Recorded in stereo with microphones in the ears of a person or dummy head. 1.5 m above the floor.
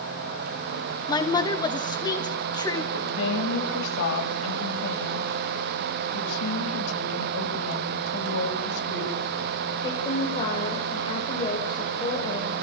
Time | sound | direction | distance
1.1 | a woman speaking | 25° left (ahead or behind) | 2 m
2.9 | a woman speaking | 70° left (ahead or behind) | 6.5 m
9.8 | a woman speaking | 25° left (ahead or behind) | 5.5 m